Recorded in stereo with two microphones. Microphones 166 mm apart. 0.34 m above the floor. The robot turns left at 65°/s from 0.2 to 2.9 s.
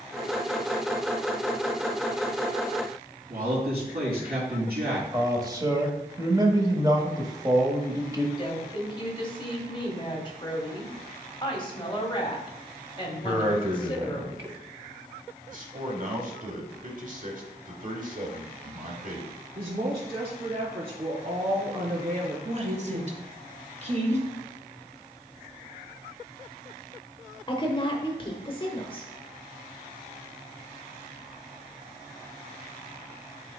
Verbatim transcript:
While at this place, Captain Jack. Ah, sir, remember the knock at the phone? Did he get that? Don't think you deceived me, Madge Brody. I smell a rat, and one You're right there, considerable. Okay. Score now stood fifty-six to thirty-seven in my favor. His most desperate efforts were all unavailing. What is it? Keith? I could not repeat the signals.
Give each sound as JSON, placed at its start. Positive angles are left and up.
{"t": 3.3, "sound": "a man speaking", "side_deg": -70, "distance_m": 3.5}
{"t": 5.1, "sound": "a man speaking", "side_deg": -20, "distance_m": 1.5}
{"t": 8.4, "sound": "a woman speaking", "side_deg": 30, "distance_m": 1.7}
{"t": 13.2, "sound": "a man speaking", "side_deg": -35, "distance_m": 1.6}
{"t": 15.5, "sound": "a man speaking", "side_deg": -55, "distance_m": 1.5}
{"t": 19.6, "sound": "a woman speaking", "side_deg": -70, "distance_m": 3.0}
{"t": 22.4, "sound": "a woman speaking", "side_deg": -40, "distance_m": 1.2}
{"t": 27.5, "sound": "a woman speaking", "side_deg": 30, "distance_m": 0.9}